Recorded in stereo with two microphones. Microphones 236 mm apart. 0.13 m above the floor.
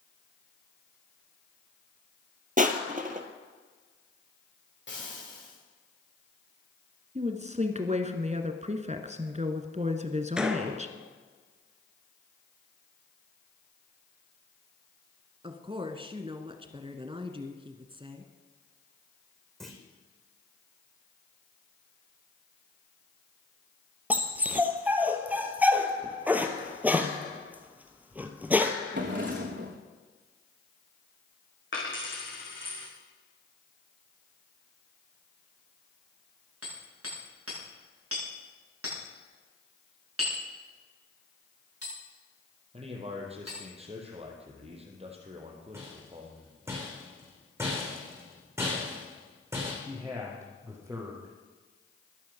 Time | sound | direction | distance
2.6 | crushing | 35° right (ahead or behind) | 1.3 m
4.9 | frying | 50° left (ahead or behind) | 5 m
7.2 | a woman speaking | 30° right (ahead or behind) | 1.3 m
10.4 | a gunshot | 5° right (ahead or behind) | 1.6 m
15.4 | a woman speaking | 25° right (ahead or behind) | 1.3 m
19.6 | a clunk | centre (ahead or behind) | 3 m
24.1 | a dog barking | 5° right (ahead or behind) | 1.5 m
28.9 | a drawer | 50° right (ahead or behind) | 3 m
31.7 | a dropped coin | 55° left (ahead or behind) | 5 m
36.6 | hammering | 80° right | 9 m
42.7 | a man speaking | 25° right (ahead or behind) | 4 m
45.7 | a rattle | 10° right (ahead or behind) | 6 m
49.9 | a man speaking | 10° right (ahead or behind) | 5 m